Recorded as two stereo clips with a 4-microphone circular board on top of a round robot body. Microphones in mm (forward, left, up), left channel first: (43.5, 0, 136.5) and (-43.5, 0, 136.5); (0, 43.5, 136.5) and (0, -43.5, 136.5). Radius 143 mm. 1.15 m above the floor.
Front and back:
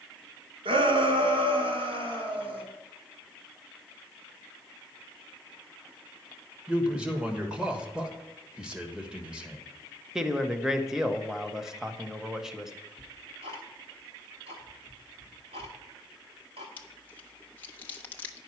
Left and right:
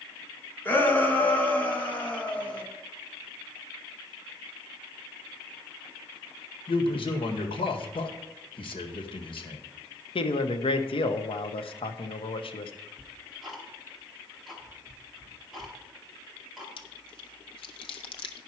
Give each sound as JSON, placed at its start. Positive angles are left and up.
{"t": 0.7, "sound": "a shout", "azimuth_deg": 160, "distance_m": 1.5}
{"t": 6.7, "sound": "a man speaking", "azimuth_deg": 100, "distance_m": 1.7}
{"t": 10.2, "sound": "a man speaking", "azimuth_deg": 95, "distance_m": 1.0}
{"t": 13.0, "sound": "ticking", "azimuth_deg": 180, "distance_m": 0.8}
{"t": 16.8, "sound": "chewing", "azimuth_deg": 70, "distance_m": 0.7}